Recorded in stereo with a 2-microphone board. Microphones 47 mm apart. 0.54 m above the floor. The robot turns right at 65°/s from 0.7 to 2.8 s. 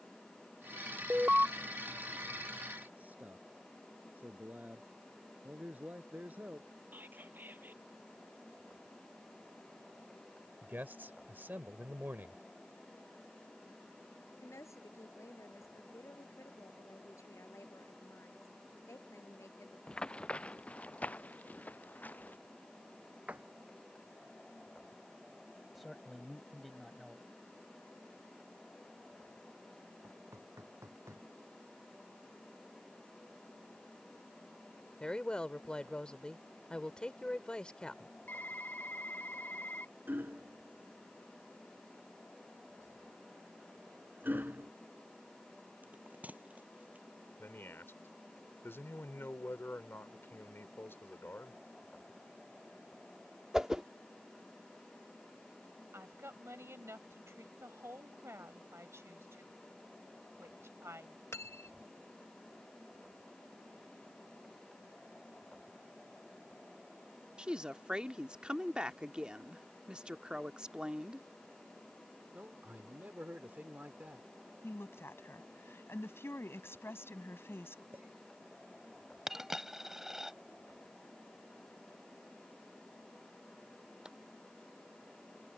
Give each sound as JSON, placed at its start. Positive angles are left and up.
{"t": 1.1, "sound": "an alarm", "side_deg": -15}
{"t": 3.0, "sound": "a man speaking", "side_deg": -35}
{"t": 6.9, "sound": "whispering", "side_deg": -40}
{"t": 10.6, "sound": "a man speaking", "side_deg": -45}
{"t": 14.4, "sound": "a woman speaking", "side_deg": 80}
{"t": 19.9, "sound": "running footsteps", "side_deg": 20}
{"t": 23.3, "sound": "a door slam", "side_deg": -30}
{"t": 25.8, "sound": "a man speaking", "side_deg": 0}
{"t": 30.0, "sound": "knocking", "side_deg": -80}
{"t": 35.0, "sound": "a woman speaking", "side_deg": 20}
{"t": 38.3, "sound": "typing on a keyboard", "side_deg": 35}
{"t": 40.1, "sound": "hammering", "side_deg": -40}
{"t": 45.8, "sound": "a bell", "side_deg": -35}
{"t": 47.4, "sound": "a man speaking", "side_deg": 55}
{"t": 53.5, "sound": "a whoosh", "side_deg": -10}
{"t": 55.9, "sound": "a woman speaking", "side_deg": -65}
{"t": 61.3, "sound": "cutlery clinking", "side_deg": 65}
{"t": 67.4, "sound": "a woman speaking", "side_deg": -15}
{"t": 72.3, "sound": "a man speaking", "side_deg": -40}
{"t": 74.6, "sound": "a woman speaking", "side_deg": 55}
{"t": 77.9, "sound": "a clink", "side_deg": -50}
{"t": 79.3, "sound": "a dropped coin", "side_deg": -10}
{"t": 84.0, "sound": "a clap", "side_deg": -15}